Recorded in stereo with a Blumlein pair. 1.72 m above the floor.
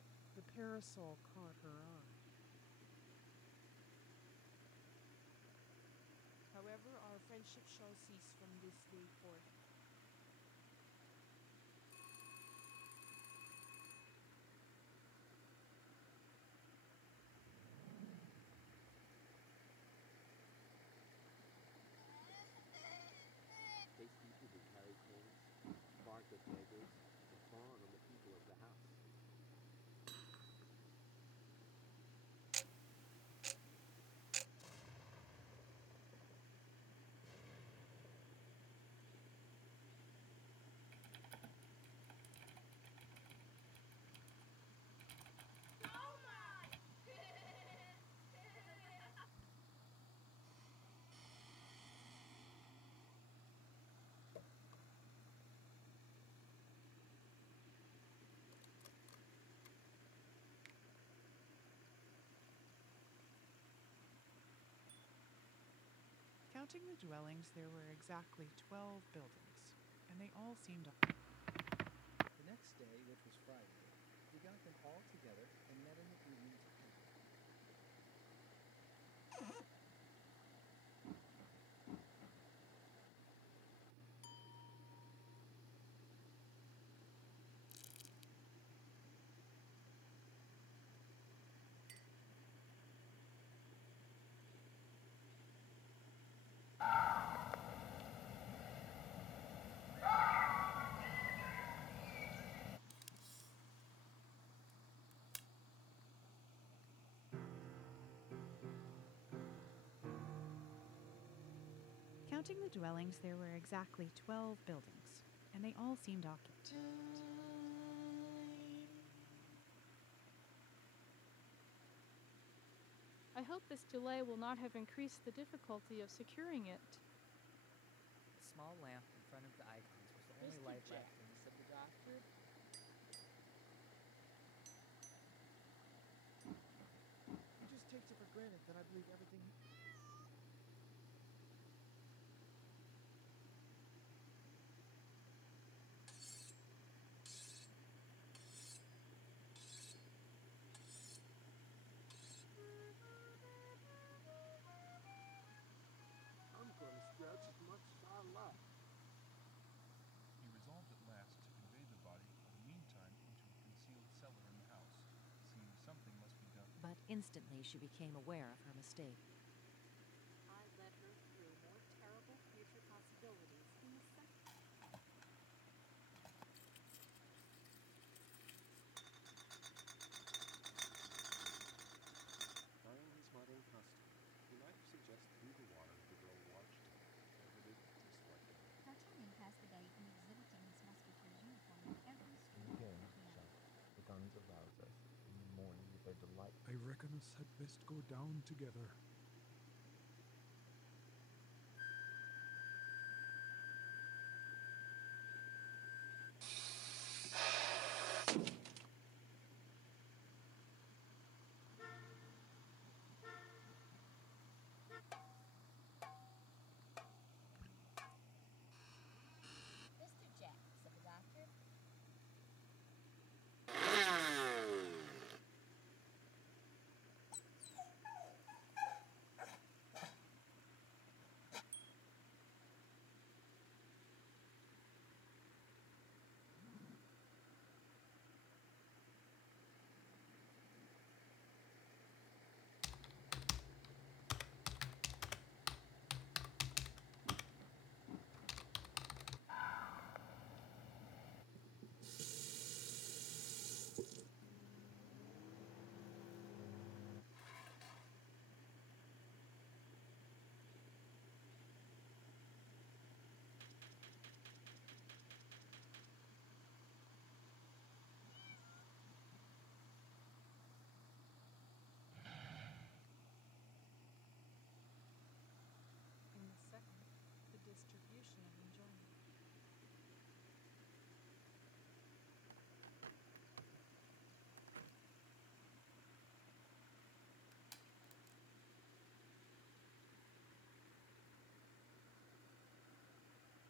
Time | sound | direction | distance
0.3 | a woman speaking | 25° left | ?
6.5 | a woman speaking | 40° left | ?
11.9 | a phone ringing | 60° left | ?
17.1 | a whoosh | 50° right | ?
22.0 | a baby crying | 65° left | ?
24.0 | a man speaking | straight ahead | ?
30.1 | hammering | 35° right | ?
32.5 | ticking | 25° right | ?
34.6 | an explosion | 5° left | ?
40.9 | typing on a keyboard | 40° right | ?
45.8 | laughter | 5° left | ?
49.4 | a squeak | 15° right | ?
54.4 | dripping | 55° left | ?
60.6 | a finger snap | 25° right | ?
64.9 | a bicycle bell | 55° right | ?
66.5 | a woman speaking | 15° right | ?
71.0 | typing on a keyboard | 30° right | ?
72.4 | a man speaking | 45° right | ?
79.3 | a cupboard door | 20° left | ?
84.2 | a clink | 60° left | ?
87.7 | crumpling | 15° left | ?
91.9 | a clink | 30° right | ?
96.8 | a scream | 30° left | ?
102.9 | tape being pulled | 5° right | ?
107.3 | a piano | 30° right | ?
112.3 | a woman speaking | 35° left | ?
116.6 | singing | 50° left | ?
123.3 | a woman speaking | 25° left | ?
128.4 | a man speaking | 10° left | ?
130.4 | a woman speaking | 60° right | ?
132.7 | tapping | 30° right | ?
137.6 | a man speaking | 55° right | ?
139.6 | a cat meowing | 35° right | ?
146.1 | cutlery clinking | straight ahead | ?
152.6 | a flute | 35° left | ?
156.5 | a man speaking | 45° right | ?
160.4 | a man speaking | 20° right | ?
166.8 | a woman speaking | 25° left | ?
170.5 | a woman speaking | 40° right | ?
174.5 | a rattle | straight ahead | ?
176.5 | keys jangling | 45° left | ?
179.0 | a rattle | 15° right | ?
182.8 | a man speaking | 45° right | ?
185.4 | a man speaking | 10° right | ?
188.8 | a woman speaking | 15° right | ?
192.5 | a man speaking | 30° left | ?
196.7 | a woman speaking | 5° right | ?
201.8 | a flute | 55° left | ?
206.4 | a pop | 40° right | ?
211.6 | a car horn | 20° left | ?
215.1 | tapping | 20° left | ?
217.6 | a squeak | straight ahead | ?
220.0 | a woman speaking | 35° left | ?
223.7 | a blender | 25° right | ?
227.3 | a dog barking | 30° left | ?
231.7 | a bicycle bell | 65° right | ?
236.5 | a zipper | 15° left | ?
242.8 | typing on a keyboard | 25° left | ?
249.5 | a scream | 40° left | ?
251.6 | dishes clattering | 40° right | ?
254.4 | a microwave | 40° left | ?
257.3 | dishes clattering | 25° left | ?
263.6 | a gunshot | 60° right | ?
268.3 | a cat meowing | 70° left | ?
272.1 | a door slam | 25° right | ?
276.3 | a woman speaking | 35° left | ?
282.5 | a bird | 70° right | ?
287.5 | crushing | 10° right | ?